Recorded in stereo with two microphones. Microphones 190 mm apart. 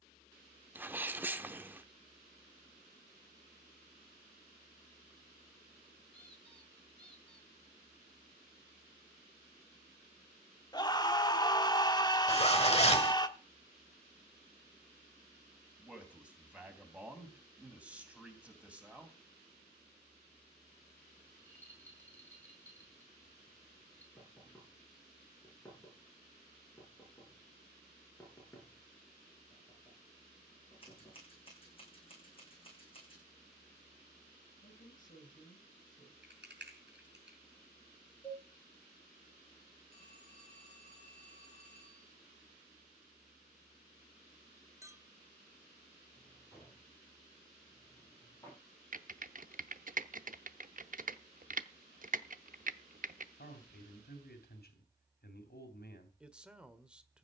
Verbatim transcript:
Worthless vagabond in the streets of the South. Harlan paid him every attention, and the old man, it sounds to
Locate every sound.
0.8 s a sneeze: 10° right (ahead or behind), 0.9 m
6.1 s a squeak: 5° left (ahead or behind), 2.5 m
10.7 s a scream: 25° left (ahead or behind), 1.1 m
12.3 s a zipper: 35° left (ahead or behind), 1.6 m
15.8 s a man speaking: 5° right (ahead or behind), 3 m
21.3 s a rattle: 10° left (ahead or behind), 4.5 m
24.2 s knocking: 10° left (ahead or behind), 5.5 m
30.8 s scissors: 30° left (ahead or behind), 8.5 m
34.6 s a woman speaking: 50° left (ahead or behind), 6 m
36.2 s a rattle: 80° right, 4 m
38.2 s a cowbell: 10° left (ahead or behind), 4 m
39.9 s a phone ringing: 35° left (ahead or behind), 7.5 m
44.8 s a clink: 15° right (ahead or behind), 0.6 m
46.2 s a drawer: 20° left (ahead or behind), 4.5 m
48.9 s typing on a keyboard: 50° right (ahead or behind), 0.6 m
53.4 s a man speaking: 65° left (ahead or behind), 3 m
56.2 s a man speaking: 5° right (ahead or behind), 1.5 m